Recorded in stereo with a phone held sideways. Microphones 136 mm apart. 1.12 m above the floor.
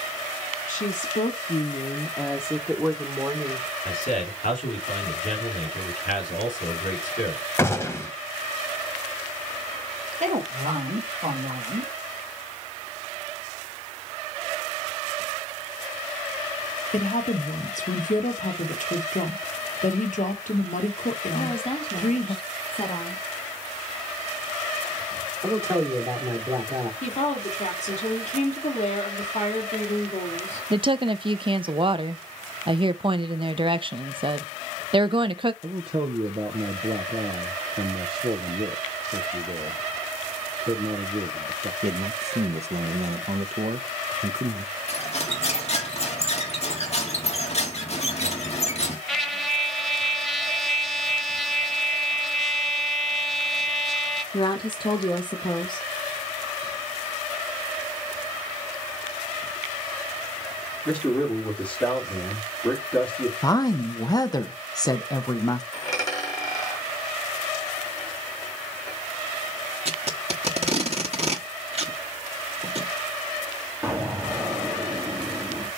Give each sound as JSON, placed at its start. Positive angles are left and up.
{"t": 0.7, "sound": "a woman speaking", "side_deg": 75, "distance_m": 0.9}
{"t": 3.9, "sound": "a man speaking", "side_deg": 80, "distance_m": 3.0}
{"t": 7.6, "sound": "a gunshot", "side_deg": 20, "distance_m": 1.1}
{"t": 10.2, "sound": "a woman speaking", "side_deg": -60, "distance_m": 1.8}
{"t": 16.9, "sound": "a woman speaking", "side_deg": 70, "distance_m": 1.3}
{"t": 21.3, "sound": "a woman speaking", "side_deg": 40, "distance_m": 1.5}
{"t": 25.4, "sound": "a man speaking", "side_deg": -20, "distance_m": 2.5}
{"t": 27.0, "sound": "a woman speaking", "side_deg": 60, "distance_m": 2.5}
{"t": 30.7, "sound": "a woman speaking", "side_deg": -40, "distance_m": 0.6}
{"t": 35.6, "sound": "a man speaking", "side_deg": -40, "distance_m": 0.8}
{"t": 41.8, "sound": "a man speaking", "side_deg": -55, "distance_m": 0.8}
{"t": 44.9, "sound": "cutlery clinking", "side_deg": 50, "distance_m": 1.5}
{"t": 49.1, "sound": "a trumpet", "side_deg": 0, "distance_m": 1.0}
{"t": 54.3, "sound": "a woman speaking", "side_deg": 35, "distance_m": 1.3}
{"t": 60.9, "sound": "a man speaking", "side_deg": 10, "distance_m": 2.5}
{"t": 63.4, "sound": "a woman speaking", "side_deg": 30, "distance_m": 0.7}
{"t": 65.7, "sound": "a dropped coin", "side_deg": 25, "distance_m": 3.5}
{"t": 69.8, "sound": "tape being pulled", "side_deg": -50, "distance_m": 1.2}
{"t": 73.8, "sound": "an explosion", "side_deg": -15, "distance_m": 1.3}